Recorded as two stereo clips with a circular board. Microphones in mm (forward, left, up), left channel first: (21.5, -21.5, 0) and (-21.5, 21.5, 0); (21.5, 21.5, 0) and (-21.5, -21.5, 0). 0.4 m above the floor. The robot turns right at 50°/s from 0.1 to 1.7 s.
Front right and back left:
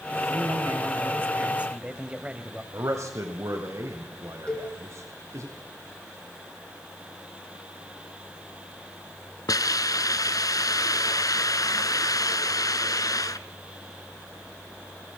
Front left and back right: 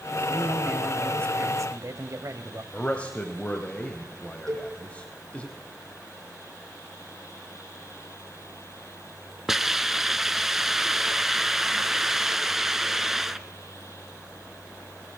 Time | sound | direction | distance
0.3 | a man speaking | 140° left | 1.7 m
2.7 | a man speaking | 115° left | 1.6 m
4.5 | a cowbell | 115° right | 3.5 m
9.5 | a hiss | 50° right | 0.8 m